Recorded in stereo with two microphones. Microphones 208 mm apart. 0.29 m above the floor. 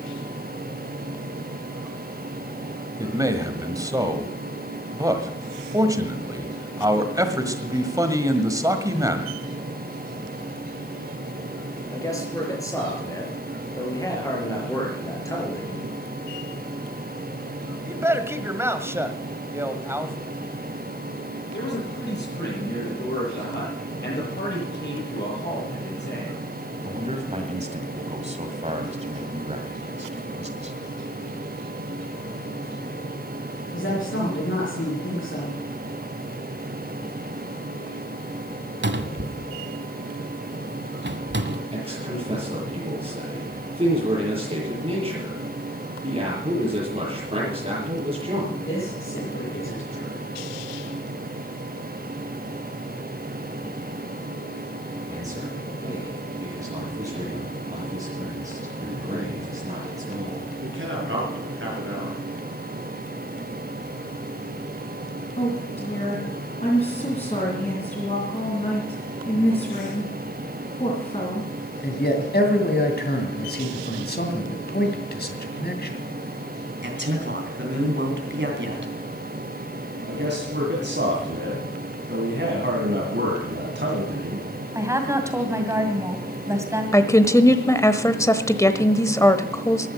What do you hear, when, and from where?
3.0 s a man speaking: 15° right (ahead or behind), 1.4 m
11.9 s a man speaking: 15° left (ahead or behind), 4.5 m
17.9 s a man speaking: 10° right (ahead or behind), 1.3 m
21.5 s a man speaking: 55° left (ahead or behind), 9 m
26.8 s a man speaking: 35° right (ahead or behind), 2 m
33.7 s a woman speaking: 70° left (ahead or behind), 5 m
38.8 s a cupboard door: 60° right (ahead or behind), 1.0 m
41.7 s a man speaking: 25° right (ahead or behind), 8 m
48.6 s a man speaking: 75° left (ahead or behind), 7 m
55.1 s a man speaking: 15° right (ahead or behind), 8 m
60.6 s a man speaking: 70° right (ahead or behind), 5.5 m
65.4 s a woman speaking: 35° left (ahead or behind), 3 m
71.8 s a man speaking: 55° left (ahead or behind), 2.5 m
76.8 s a man speaking: 60° right (ahead or behind), 3 m
80.1 s a man speaking: 60° right (ahead or behind), 2.5 m
84.8 s a woman speaking: 15° right (ahead or behind), 2.5 m
86.9 s a woman speaking: 15° left (ahead or behind), 1.0 m